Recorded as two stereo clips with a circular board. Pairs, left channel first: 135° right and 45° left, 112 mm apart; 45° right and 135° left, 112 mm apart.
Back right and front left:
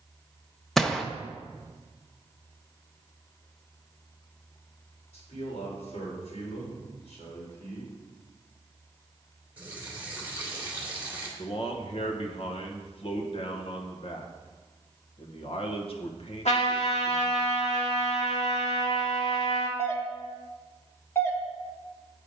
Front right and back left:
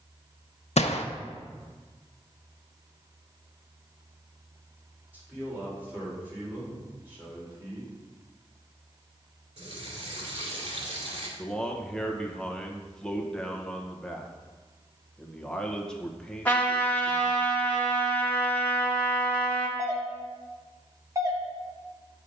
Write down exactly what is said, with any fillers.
Spiel ab verführen. Shall repeat. The long hair behind flowed down on the back, and the eyelids were painted.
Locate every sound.
0.8 s a gunshot: 50° right, 0.8 m
5.1 s a man speaking: 150° right, 4.5 m
9.6 s a running tap: 120° left, 3 m
11.4 s a man speaking: 130° right, 1.2 m
16.4 s a trumpet: 120° right, 1.9 m
19.8 s a doorbell: 170° left, 1.2 m